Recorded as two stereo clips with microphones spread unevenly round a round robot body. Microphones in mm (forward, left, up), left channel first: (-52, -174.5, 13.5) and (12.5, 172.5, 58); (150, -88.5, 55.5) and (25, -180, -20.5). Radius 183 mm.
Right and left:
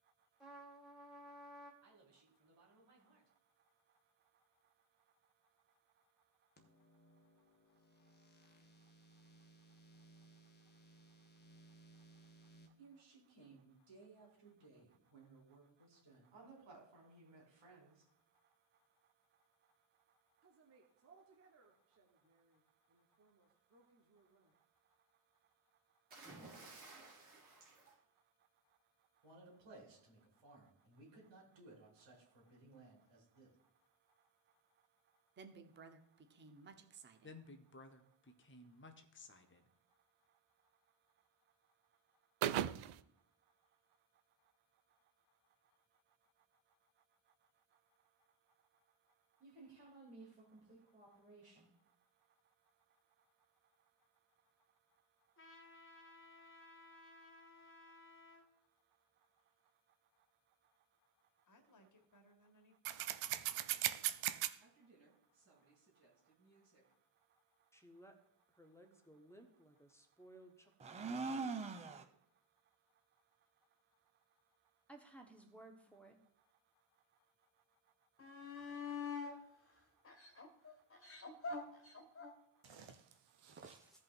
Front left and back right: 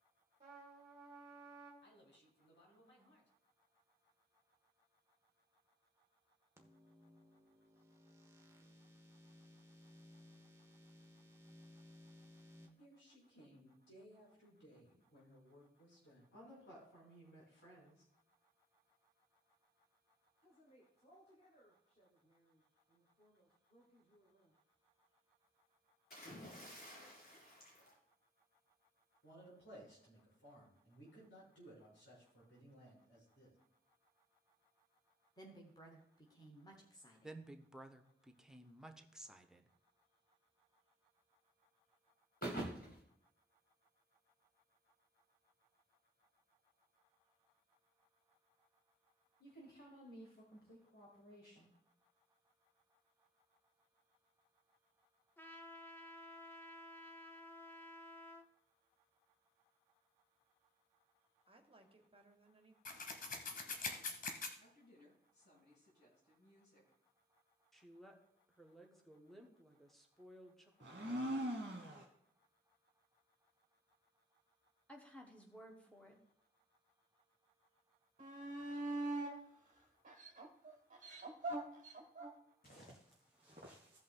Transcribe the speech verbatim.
I love a shoot from the bottom of my heart. Here she came, day after day, when her work was done. On the platform he met friends. Cousin-mates all together, shouted Mary, and the foremost broke his rule run. Wanted a place to make a farm, and we could not do it on such forbidding land as this. Then Big Brother became much excited. Then Big Brother became much excited. You can count on me for complete cooperation. I'd like it better than any... After dinner, somebody suggested music. She let her legs go limp like a spoiled child. I've had his word for it.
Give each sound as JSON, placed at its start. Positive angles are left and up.
{"t": 0.4, "sound": "a trumpet", "azimuth_deg": 175, "distance_m": 1.9}
{"t": 1.8, "sound": "a man speaking", "azimuth_deg": 35, "distance_m": 3.5}
{"t": 6.6, "sound": "a microwave", "azimuth_deg": -135, "distance_m": 1.2}
{"t": 12.8, "sound": "a woman speaking", "azimuth_deg": 55, "distance_m": 5.5}
{"t": 16.3, "sound": "a woman speaking", "azimuth_deg": 70, "distance_m": 4.0}
{"t": 20.4, "sound": "a woman speaking", "azimuth_deg": 110, "distance_m": 1.4}
{"t": 26.1, "sound": "a splash", "azimuth_deg": 15, "distance_m": 5.0}
{"t": 29.2, "sound": "a man speaking", "azimuth_deg": 60, "distance_m": 5.0}
{"t": 35.4, "sound": "a woman speaking", "azimuth_deg": 130, "distance_m": 1.0}
{"t": 37.2, "sound": "a woman speaking", "azimuth_deg": -100, "distance_m": 0.9}
{"t": 42.4, "sound": "a thud", "azimuth_deg": 100, "distance_m": 0.5}
{"t": 49.4, "sound": "a woman speaking", "azimuth_deg": 10, "distance_m": 2.5}
{"t": 55.4, "sound": "a trumpet", "azimuth_deg": -60, "distance_m": 1.3}
{"t": 61.5, "sound": "a woman speaking", "azimuth_deg": -120, "distance_m": 1.5}
{"t": 62.9, "sound": "scissors", "azimuth_deg": 50, "distance_m": 0.5}
{"t": 64.6, "sound": "a woman speaking", "azimuth_deg": 25, "distance_m": 5.5}
{"t": 67.7, "sound": "a woman speaking", "azimuth_deg": -155, "distance_m": 1.0}
{"t": 70.8, "sound": "a blender", "azimuth_deg": 150, "distance_m": 0.6}
{"t": 74.9, "sound": "a woman speaking", "azimuth_deg": -160, "distance_m": 1.1}
{"t": 78.2, "sound": "a shout", "azimuth_deg": -150, "distance_m": 1.6}
{"t": 82.6, "sound": "footsteps", "azimuth_deg": 75, "distance_m": 1.6}